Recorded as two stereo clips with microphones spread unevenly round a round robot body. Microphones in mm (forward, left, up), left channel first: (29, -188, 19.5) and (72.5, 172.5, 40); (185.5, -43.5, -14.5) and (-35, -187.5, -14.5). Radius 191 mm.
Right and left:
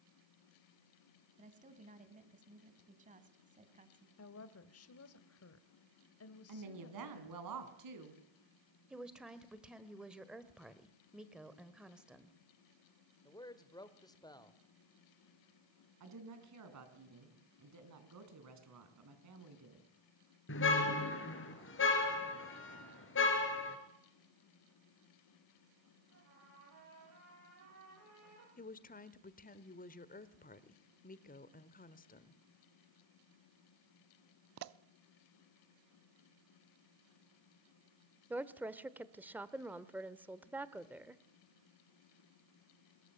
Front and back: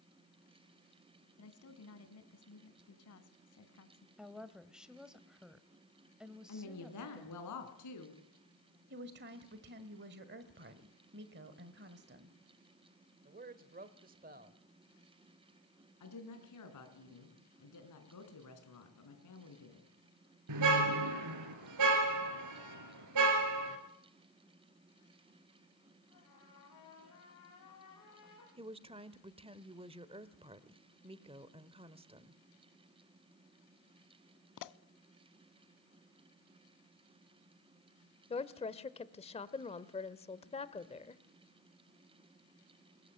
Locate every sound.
1.4 s a woman speaking: 15° left, 3 m
4.2 s a woman speaking: 60° right, 1.5 m
6.5 s a woman speaking: 50° left, 4.5 m
8.9 s a woman speaking: 175° left, 1.4 m
13.2 s a man speaking: 160° right, 1.3 m
16.0 s a woman speaking: 40° left, 4.5 m
20.5 s a car horn: 155° right, 3 m
26.1 s a trumpet: 35° left, 10 m
28.6 s a woman speaking: 110° right, 1.1 m
34.6 s a pop: 35° left, 0.7 m
38.3 s a woman speaking: 5° right, 1.1 m